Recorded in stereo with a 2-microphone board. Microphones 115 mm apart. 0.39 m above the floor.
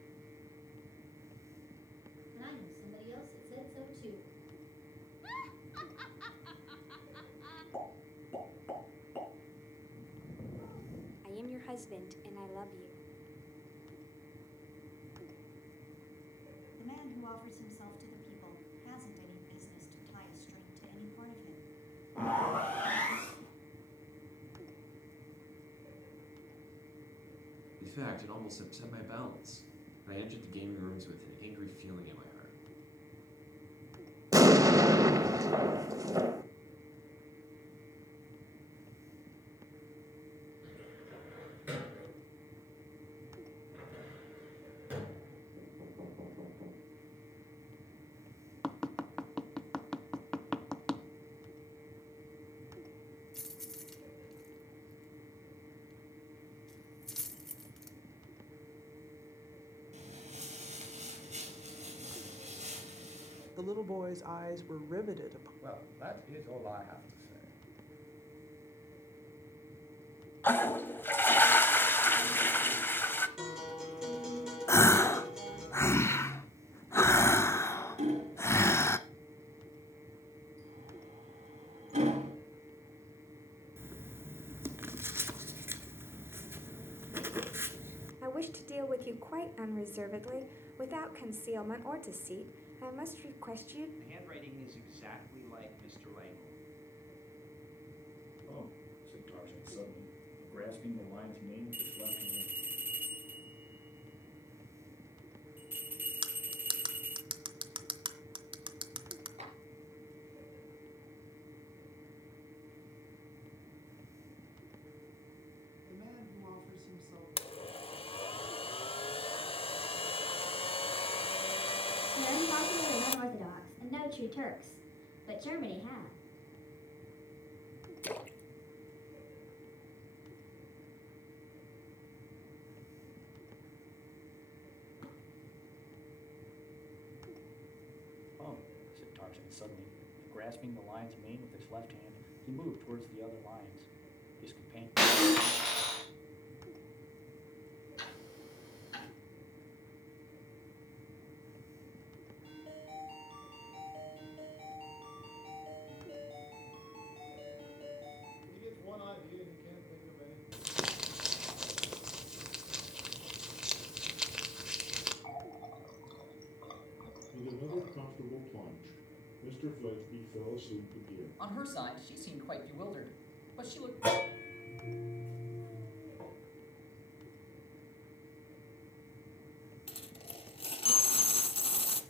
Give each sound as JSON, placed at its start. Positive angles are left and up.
{"t": 2.4, "sound": "a woman speaking", "side_deg": -25, "distance_m": 6.5}
{"t": 5.2, "sound": "a giggle", "side_deg": 10, "distance_m": 1.2}
{"t": 7.7, "sound": "a pop", "side_deg": 15, "distance_m": 4.5}
{"t": 9.9, "sound": "a bird", "side_deg": 35, "distance_m": 2.0}
{"t": 11.2, "sound": "a woman speaking", "side_deg": 0, "distance_m": 0.8}
{"t": 16.8, "sound": "a woman speaking", "side_deg": 65, "distance_m": 3.5}
{"t": 22.1, "sound": "a zipper", "side_deg": 15, "distance_m": 3.5}
{"t": 27.8, "sound": "a man speaking", "side_deg": -30, "distance_m": 3.5}
{"t": 34.3, "sound": "an explosion", "side_deg": -30, "distance_m": 0.7}
{"t": 40.6, "sound": "a cupboard door", "side_deg": -15, "distance_m": 5.5}
{"t": 45.5, "sound": "knocking", "side_deg": -45, "distance_m": 3.0}
{"t": 48.6, "sound": "tapping", "side_deg": 5, "distance_m": 0.6}
{"t": 53.3, "sound": "keys jangling", "side_deg": 5, "distance_m": 0.8}
{"t": 59.9, "sound": "footsteps", "side_deg": -85, "distance_m": 3.5}
{"t": 63.6, "sound": "a woman speaking", "side_deg": -30, "distance_m": 0.9}
{"t": 65.6, "sound": "a man speaking", "side_deg": -20, "distance_m": 1.8}
{"t": 70.4, "sound": "a toilet flushing", "side_deg": 15, "distance_m": 0.9}
{"t": 73.4, "sound": "a guitar", "side_deg": -5, "distance_m": 7.0}
{"t": 74.7, "sound": "a gasp", "side_deg": 20, "distance_m": 0.6}
{"t": 78.0, "sound": "hammering", "side_deg": -80, "distance_m": 1.2}
{"t": 83.8, "sound": "writing", "side_deg": -20, "distance_m": 1.0}
{"t": 88.2, "sound": "a woman speaking", "side_deg": -20, "distance_m": 1.2}
{"t": 94.0, "sound": "a man speaking", "side_deg": -10, "distance_m": 3.5}
{"t": 98.5, "sound": "a man speaking", "side_deg": 15, "distance_m": 6.0}
{"t": 101.7, "sound": "a bell", "side_deg": -20, "distance_m": 0.6}
{"t": 106.2, "sound": "cutlery clinking", "side_deg": -50, "distance_m": 0.8}
{"t": 109.4, "sound": "a clap", "side_deg": -70, "distance_m": 4.5}
{"t": 115.9, "sound": "a woman speaking", "side_deg": -40, "distance_m": 4.5}
{"t": 117.4, "sound": "a blender", "side_deg": 55, "distance_m": 0.5}
{"t": 122.2, "sound": "a woman speaking", "side_deg": 35, "distance_m": 4.5}
{"t": 128.0, "sound": "a splash", "side_deg": 15, "distance_m": 0.8}
{"t": 135.0, "sound": "tapping", "side_deg": 35, "distance_m": 5.5}
{"t": 138.4, "sound": "a man speaking", "side_deg": 5, "distance_m": 1.3}
{"t": 145.0, "sound": "breaking glass", "side_deg": 0, "distance_m": 4.0}
{"t": 148.0, "sound": "ticking", "side_deg": 35, "distance_m": 5.0}
{"t": 152.4, "sound": "a ringtone", "side_deg": -55, "distance_m": 4.0}
{"t": 158.5, "sound": "a man speaking", "side_deg": 50, "distance_m": 2.5}
{"t": 160.5, "sound": "crumpling", "side_deg": -5, "distance_m": 1.1}
{"t": 165.2, "sound": "a running tap", "side_deg": 45, "distance_m": 2.0}
{"t": 167.3, "sound": "a man speaking", "side_deg": 65, "distance_m": 4.0}
{"t": 171.4, "sound": "a man speaking", "side_deg": 45, "distance_m": 3.0}
{"t": 174.0, "sound": "a bell", "side_deg": 15, "distance_m": 5.0}
{"t": 179.9, "sound": "a dropped coin", "side_deg": 55, "distance_m": 1.0}